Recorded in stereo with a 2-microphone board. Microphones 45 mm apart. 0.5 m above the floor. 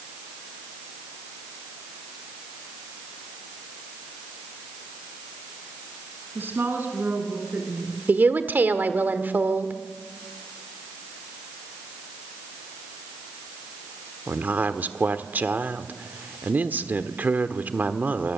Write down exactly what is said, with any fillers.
The smallest robe will fit me. For you a tale I will unfold. When I was quite a child, an incident occurred which my mother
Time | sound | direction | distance
6.3 | a woman speaking | 50° right (ahead or behind) | 5 m
8.1 | a woman speaking | 45° right (ahead or behind) | 1.6 m
14.3 | a woman speaking | 45° right (ahead or behind) | 1.2 m